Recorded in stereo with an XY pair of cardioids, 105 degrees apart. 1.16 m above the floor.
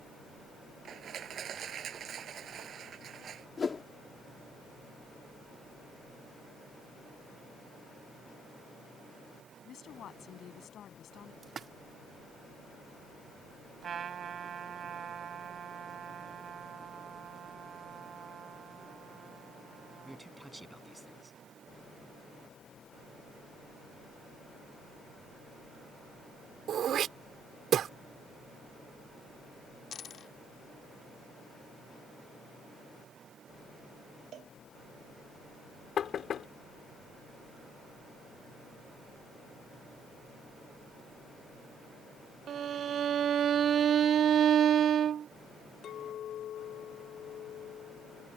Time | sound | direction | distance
0.8 | crushing | 55° right | ?
3.6 | a whoosh | 35° left | ?
9.7 | a woman speaking | 65° left | ?
11.4 | a splash | 45° right | ?
13.8 | a trumpet | 50° right | ?
20.1 | a man speaking | 10° right | ?
26.7 | throat clearing | 60° right | ?
29.9 | a dropped coin | 60° left | ?
34.3 | a cowbell | 65° right | ?
36.0 | knocking | 55° left | ?
42.5 | a violin | 55° right | ?
45.8 | a clink | 65° left | ?